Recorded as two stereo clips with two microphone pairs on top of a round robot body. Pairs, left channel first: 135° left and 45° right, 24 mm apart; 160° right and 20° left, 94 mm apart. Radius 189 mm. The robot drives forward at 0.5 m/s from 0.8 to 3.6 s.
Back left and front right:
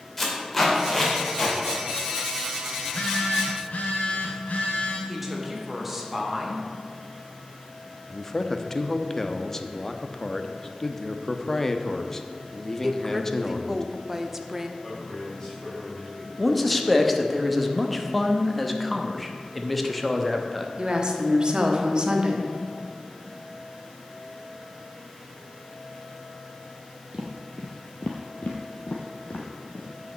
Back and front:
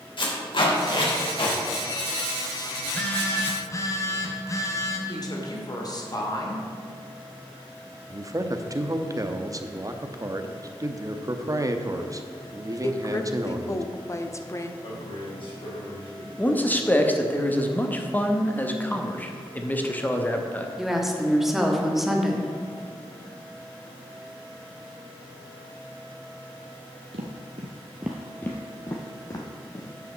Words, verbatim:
He took you for a spy? In front of two hotels a block apart stood their proprietors, leaving hands in order. By its brain. One suspects that there is as much fun as commerce in Mister Shaw's appetite. You asked them yourself on Sunday.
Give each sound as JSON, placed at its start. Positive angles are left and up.
{"t": 0.2, "sound": "tape being pulled", "azimuth_deg": -150, "distance_m": 3.0}
{"t": 2.8, "sound": "a phone buzzing", "azimuth_deg": 115, "distance_m": 0.6}
{"t": 5.1, "sound": "a woman speaking", "azimuth_deg": -130, "distance_m": 2.0}
{"t": 8.1, "sound": "a man speaking", "azimuth_deg": 60, "distance_m": 1.0}
{"t": 12.8, "sound": "a woman speaking", "azimuth_deg": -120, "distance_m": 1.0}
{"t": 14.8, "sound": "a man speaking", "azimuth_deg": -160, "distance_m": 3.5}
{"t": 16.4, "sound": "a man speaking", "azimuth_deg": -135, "distance_m": 1.3}
{"t": 20.8, "sound": "a woman speaking", "azimuth_deg": -75, "distance_m": 1.6}
{"t": 27.1, "sound": "footsteps", "azimuth_deg": 5, "distance_m": 0.8}